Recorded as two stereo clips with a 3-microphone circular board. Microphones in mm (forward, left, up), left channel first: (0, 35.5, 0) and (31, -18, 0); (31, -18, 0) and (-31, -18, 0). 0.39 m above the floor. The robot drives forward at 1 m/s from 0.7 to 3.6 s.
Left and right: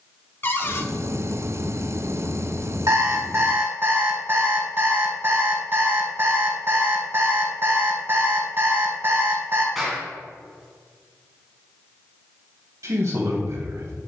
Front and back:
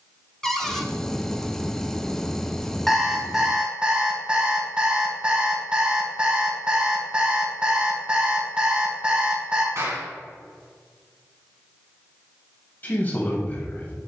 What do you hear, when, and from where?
0.4 s a cupboard door: 75° left, 0.9 m; by 0.9 s 90° left, 0.9 m
2.9 s an alarm clock: 85° right, 1.9 m; by 9.7 s 110° right, 2 m
9.8 s a clap: 150° right, 2.5 m
12.8 s a man speaking: 55° right, 2 m